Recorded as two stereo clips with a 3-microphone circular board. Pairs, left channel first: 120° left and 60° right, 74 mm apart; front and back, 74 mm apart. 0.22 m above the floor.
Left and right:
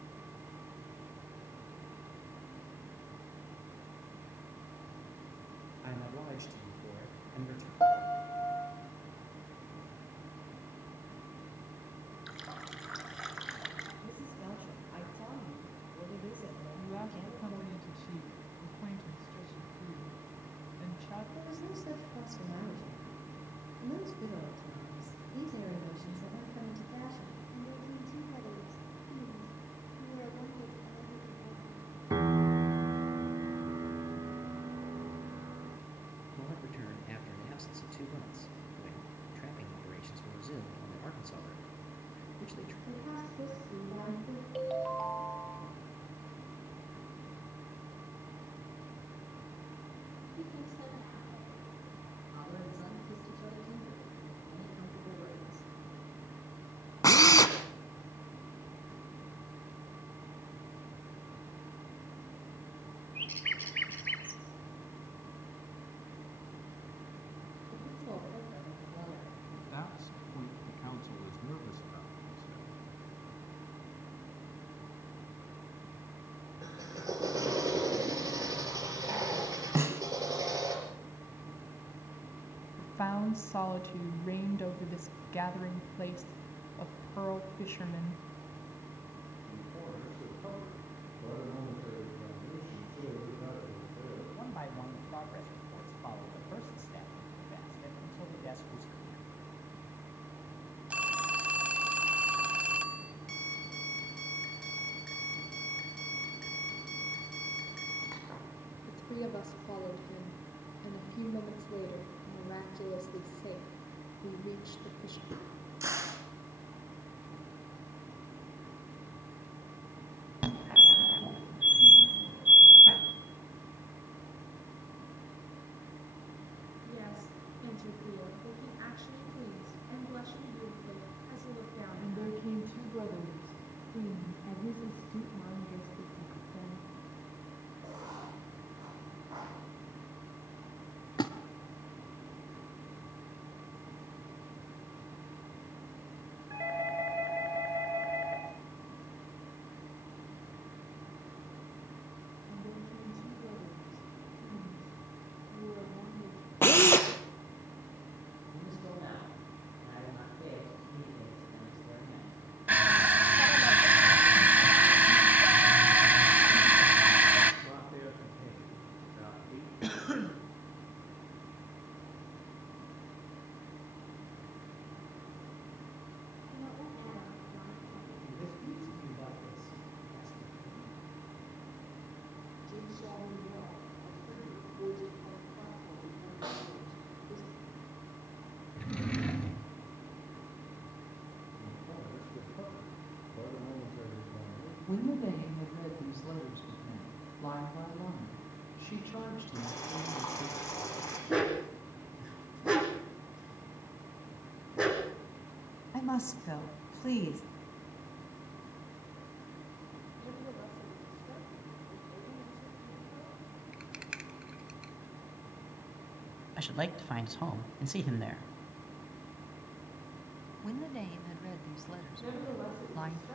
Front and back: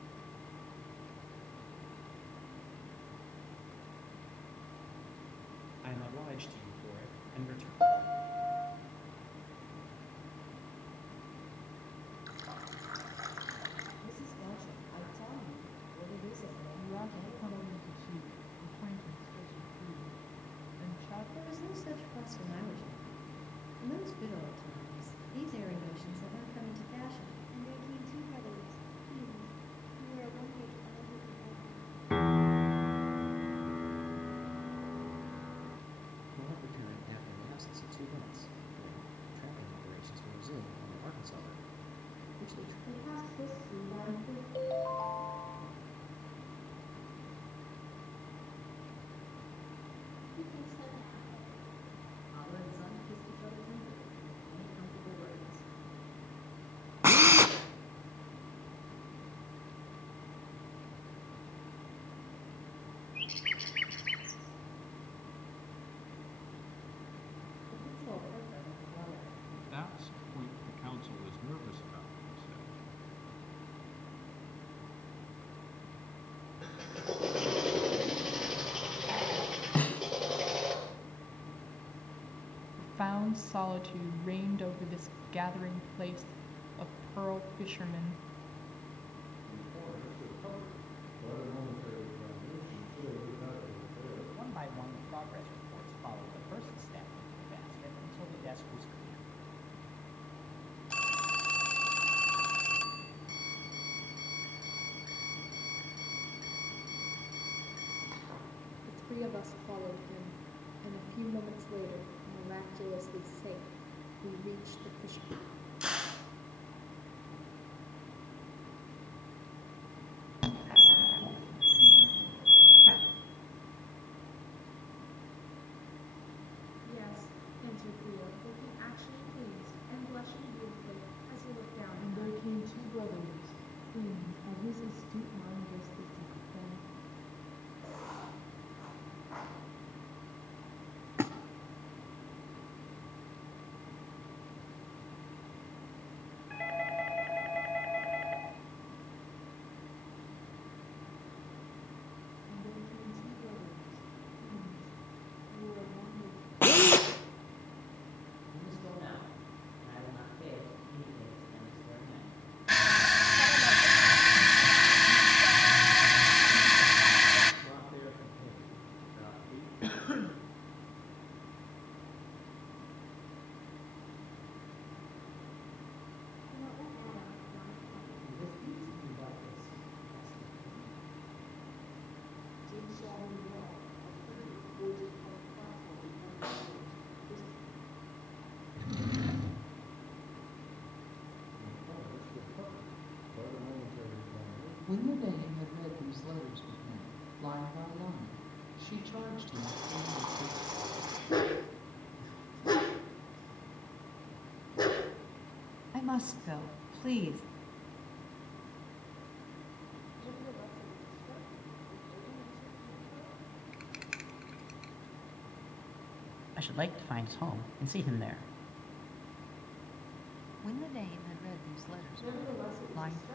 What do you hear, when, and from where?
5.8 s a man speaking: 105° right, 3.5 m
7.8 s a piano: 165° left, 4.5 m
12.3 s a running tap: 145° right, 2 m
14.0 s a woman speaking: 10° left, 5.5 m
16.8 s a woman speaking: 40° left, 1.4 m
21.4 s a woman speaking: 85° right, 5.5 m
27.5 s a woman speaking: 85° left, 4 m
32.1 s a piano: 95° right, 0.7 m
36.4 s a man speaking: 165° right, 3 m
42.9 s a woman speaking: 50° right, 9.5 m
44.5 s a ringtone: 30° left, 2.5 m
50.4 s a woman speaking: 30° right, 8.5 m
52.3 s a man speaking: 55° right, 3.5 m
57.0 s a drill: 135° left, 1.6 m
63.1 s a bird: 65° left, 2 m
67.7 s a woman speaking: 65° right, 8 m
69.7 s a man speaking: 105° left, 2 m
76.6 s a drill: 100° right, 4.5 m
79.8 s a snare drum: 55° right, 1.9 m
82.8 s a woman speaking: 115° left, 1.2 m
89.5 s a man speaking: 120° right, 8 m
94.3 s a man speaking: 125° left, 1.8 m
100.9 s a phone ringing: 40° right, 0.9 m
103.3 s an alarm clock: 160° right, 6.5 m
108.9 s a woman speaking: 140° left, 4 m
115.3 s a crack: 105° right, 2.5 m
120.4 s a fire alarm: 110° right, 2.5 m
126.8 s a woman speaking: 35° right, 4 m
132.0 s a woman speaking: 5° left, 6.5 m
134.5 s a woman speaking: straight behind, 1.6 m
137.8 s writing: 85° right, 6.5 m
141.2 s a splash: 125° left, 1.3 m
146.5 s a doorbell: 90° right, 4 m
152.5 s a woman speaking: 40° right, 5.5 m
156.6 s a drill: 60° left, 2.5 m
158.5 s a man speaking: 90° right, 9.5 m
162.7 s crushing: 85° right, 1.0 m
167.6 s a man speaking: 20° right, 3 m
169.8 s a cough: 20° left, 1.7 m
176.5 s a woman speaking: 45° right, 7 m
178.2 s a man speaking: 155° right, 7 m
182.7 s a woman speaking: 40° right, 10 m
186.4 s a snare drum: 60° right, 9.5 m
188.8 s a drawer: 165° right, 1.7 m
191.6 s a man speaking: 170° left, 5 m
194.9 s a woman speaking: 175° left, 6.5 m
199.6 s boiling: 170° left, 7.5 m
201.3 s a dog barking: 15° left, 5 m
205.9 s a woman speaking: 120° left, 1.5 m
210.2 s a woman speaking: 20° right, 7 m
213.7 s a rattle: 115° right, 0.9 m
216.6 s a man speaking: 130° right, 1.3 m
220.6 s a woman speaking: 55° left, 1.0 m
222.2 s a woman speaking: 130° right, 9 m